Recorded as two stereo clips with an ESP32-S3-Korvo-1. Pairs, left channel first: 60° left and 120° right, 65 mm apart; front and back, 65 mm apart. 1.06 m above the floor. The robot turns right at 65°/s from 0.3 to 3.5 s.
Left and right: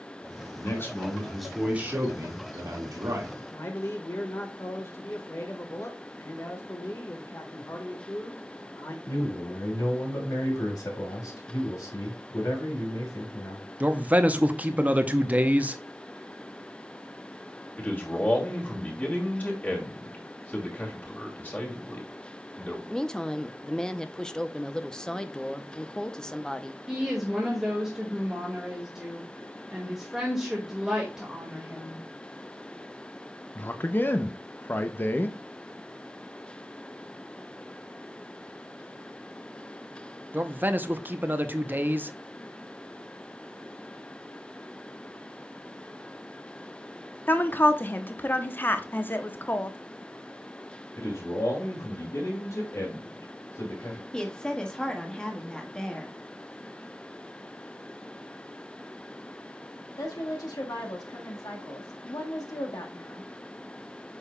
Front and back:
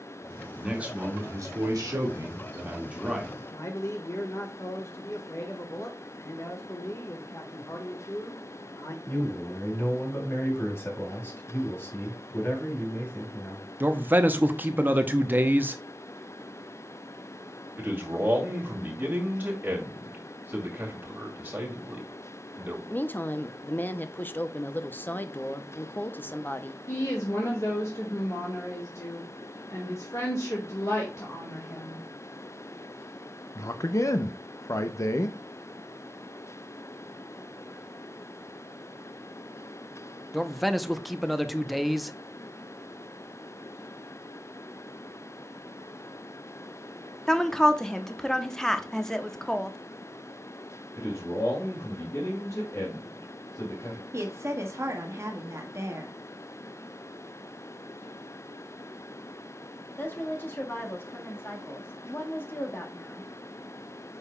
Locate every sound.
0.6 s a man speaking: 95° left, 1.9 m; by 3.3 s 85° right, 1.9 m
3.5 s a man speaking: 25° left, 1.4 m
9.1 s a man speaking: 50° left, 2.5 m
13.8 s a man speaking: 160° right, 0.6 m
17.8 s a man speaking: 120° left, 2.5 m
22.9 s a woman speaking: 10° right, 0.6 m
26.9 s a woman speaking: 35° right, 1.7 m
33.5 s a man speaking: 10° left, 0.5 m
40.3 s a man speaking: 90° right, 0.6 m
47.3 s a woman speaking: 75° left, 0.7 m
51.0 s a man speaking: 35° left, 2 m
54.1 s a woman speaking: 140° left, 1.5 m
60.0 s a woman speaking: 50° left, 1.6 m